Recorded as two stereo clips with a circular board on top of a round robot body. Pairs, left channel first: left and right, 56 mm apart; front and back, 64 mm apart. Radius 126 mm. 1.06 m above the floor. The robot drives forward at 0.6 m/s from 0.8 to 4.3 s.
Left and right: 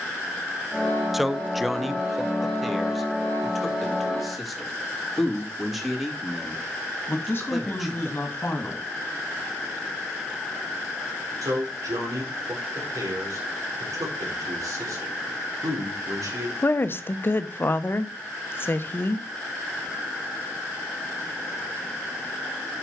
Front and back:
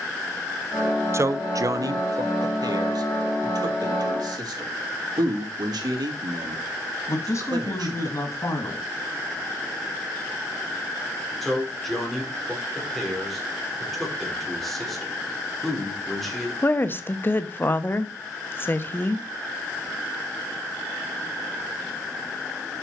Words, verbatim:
So Johnny plucked the pears and took them to his sister, who, when she had eaten them, But this declared she conclusion is not loved them. final. So Johnny plucked the pears and took them to his sister, who, when she had... Where is the good father? Said he.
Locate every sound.
1.1 s a man speaking: 175° right, 0.7 m; by 8.1 s straight behind, 2.5 m
7.1 s a man speaking: 35° left, 2.0 m
11.4 s a man speaking: 85° right, 3.5 m
16.6 s a woman speaking: 50° left, 1.0 m